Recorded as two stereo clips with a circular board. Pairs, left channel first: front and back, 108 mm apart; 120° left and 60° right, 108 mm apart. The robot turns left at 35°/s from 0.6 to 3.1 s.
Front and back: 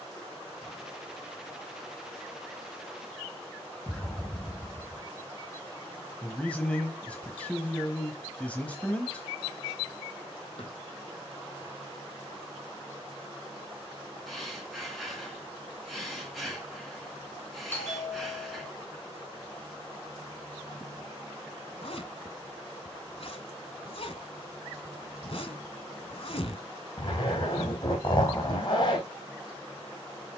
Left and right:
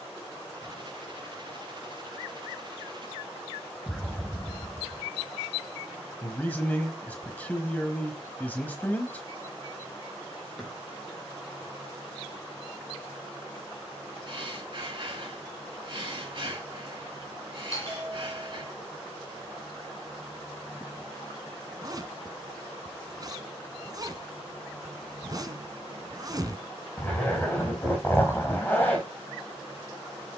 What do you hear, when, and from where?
3.9 s an explosion: 30° left, 0.8 m
6.2 s a man speaking: 60° left, 1.1 m
10.6 s a drawer: 30° left, 4 m
14.3 s breathing: 90° right, 2.5 m
17.7 s a bell: 65° left, 3 m
21.8 s a zipper: 15° right, 1.1 m
27.0 s a zipper: 45° left, 5 m